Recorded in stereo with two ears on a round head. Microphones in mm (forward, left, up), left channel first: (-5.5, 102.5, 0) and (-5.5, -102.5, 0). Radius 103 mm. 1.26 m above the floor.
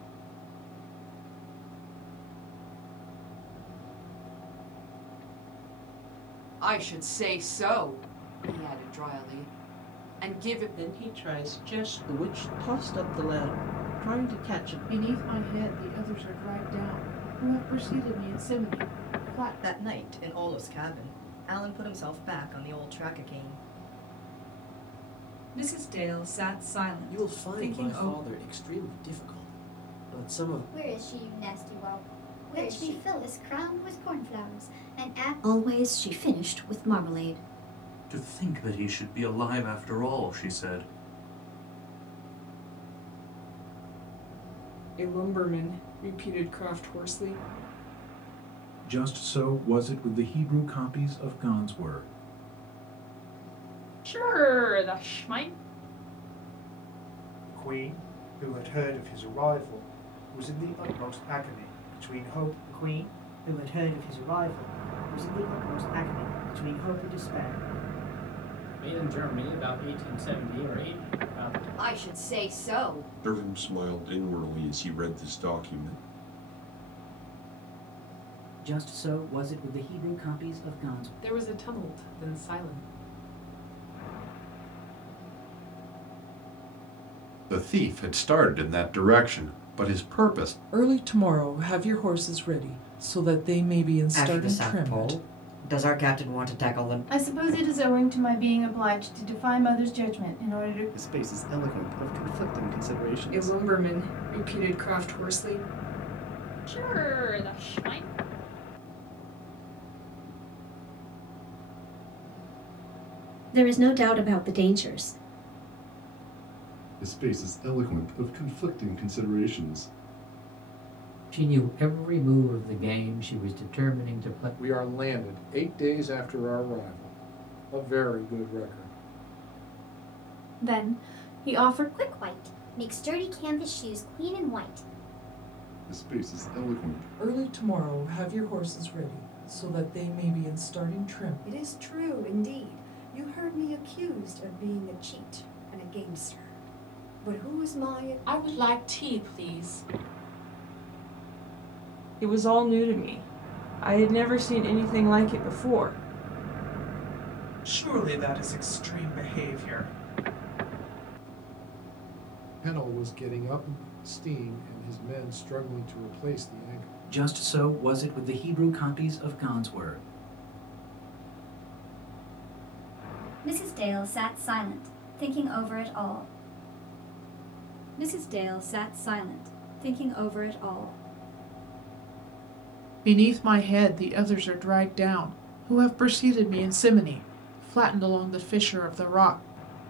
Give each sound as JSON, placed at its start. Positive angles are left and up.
{"t": 6.6, "sound": "a woman speaking", "side_deg": -55, "distance_m": 0.7}
{"t": 10.8, "sound": "a woman speaking", "side_deg": -30, "distance_m": 1.8}
{"t": 12.1, "sound": "a woman speaking", "side_deg": -15, "distance_m": 0.5}
{"t": 14.9, "sound": "a woman speaking", "side_deg": -85, "distance_m": 0.7}
{"t": 19.6, "sound": "a woman speaking", "side_deg": -55, "distance_m": 0.9}
{"t": 25.5, "sound": "a woman speaking", "side_deg": -35, "distance_m": 1.4}
{"t": 27.1, "sound": "a man speaking", "side_deg": 20, "distance_m": 0.6}
{"t": 30.7, "sound": "a woman speaking", "side_deg": 15, "distance_m": 1.1}
{"t": 32.5, "sound": "a woman speaking", "side_deg": 35, "distance_m": 0.8}
{"t": 35.4, "sound": "a woman speaking", "side_deg": -65, "distance_m": 0.8}
{"t": 38.1, "sound": "a man speaking", "side_deg": 10, "distance_m": 0.8}
{"t": 45.0, "sound": "a woman speaking", "side_deg": 30, "distance_m": 0.7}
{"t": 48.9, "sound": "a man speaking", "side_deg": -45, "distance_m": 0.7}
{"t": 54.0, "sound": "a woman speaking", "side_deg": 5, "distance_m": 1.0}
{"t": 57.5, "sound": "a man speaking", "side_deg": 35, "distance_m": 1.5}
{"t": 62.7, "sound": "a man speaking", "side_deg": -70, "distance_m": 1.2}
{"t": 68.8, "sound": "a man speaking", "side_deg": -20, "distance_m": 1.5}
{"t": 71.8, "sound": "a woman speaking", "side_deg": -15, "distance_m": 1.1}
{"t": 73.2, "sound": "a man speaking", "side_deg": -55, "distance_m": 0.9}
{"t": 78.6, "sound": "a man speaking", "side_deg": -50, "distance_m": 0.7}
{"t": 81.2, "sound": "a woman speaking", "side_deg": 20, "distance_m": 1.0}
{"t": 87.5, "sound": "a man speaking", "side_deg": -55, "distance_m": 0.7}
{"t": 90.7, "sound": "a woman speaking", "side_deg": -25, "distance_m": 0.5}
{"t": 94.1, "sound": "a man speaking", "side_deg": 35, "distance_m": 0.9}
{"t": 97.1, "sound": "a woman speaking", "side_deg": -5, "distance_m": 1.5}
{"t": 100.9, "sound": "a man speaking", "side_deg": -70, "distance_m": 0.6}
{"t": 103.3, "sound": "a woman speaking", "side_deg": -70, "distance_m": 1.2}
{"t": 106.7, "sound": "a woman speaking", "side_deg": 25, "distance_m": 0.5}
{"t": 113.5, "sound": "a woman speaking", "side_deg": -45, "distance_m": 1.4}
{"t": 117.0, "sound": "a man speaking", "side_deg": -30, "distance_m": 1.7}
{"t": 121.3, "sound": "a man speaking", "side_deg": -65, "distance_m": 0.9}
{"t": 124.6, "sound": "a man speaking", "side_deg": 15, "distance_m": 0.6}
{"t": 130.6, "sound": "a woman speaking", "side_deg": -20, "distance_m": 0.5}
{"t": 131.9, "sound": "a woman speaking", "side_deg": 0, "distance_m": 1.1}
{"t": 135.9, "sound": "a man speaking", "side_deg": 0, "distance_m": 0.7}
{"t": 137.2, "sound": "a woman speaking", "side_deg": -15, "distance_m": 1.3}
{"t": 141.4, "sound": "a woman speaking", "side_deg": -35, "distance_m": 1.5}
{"t": 148.3, "sound": "a woman speaking", "side_deg": -25, "distance_m": 1.6}
{"t": 152.2, "sound": "a woman speaking", "side_deg": -15, "distance_m": 0.5}
{"t": 157.7, "sound": "a woman speaking", "side_deg": -70, "distance_m": 1.2}
{"t": 162.6, "sound": "a man speaking", "side_deg": -35, "distance_m": 0.5}
{"t": 167.1, "sound": "a man speaking", "side_deg": -70, "distance_m": 0.9}
{"t": 173.4, "sound": "a woman speaking", "side_deg": -10, "distance_m": 1.5}
{"t": 178.0, "sound": "a woman speaking", "side_deg": -25, "distance_m": 0.8}
{"t": 183.1, "sound": "a woman speaking", "side_deg": -65, "distance_m": 0.5}